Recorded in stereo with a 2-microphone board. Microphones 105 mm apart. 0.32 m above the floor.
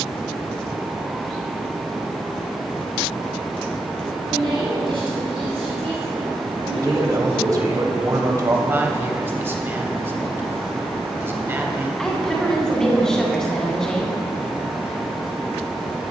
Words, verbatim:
Iya dong, it's what you wanna talk about? Five years this man was looking for. He's happy. Add peppermints and maple sugar, said Angie.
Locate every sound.
4.3 s a woman speaking: 45° right (ahead or behind), 3.5 m; by 7.8 s 65° right (ahead or behind), 5.5 m
6.8 s a man speaking: 35° right (ahead or behind), 1.3 m
8.7 s a man speaking: 20° right (ahead or behind), 1.3 m
12.0 s a woman speaking: 5° left (ahead or behind), 3 m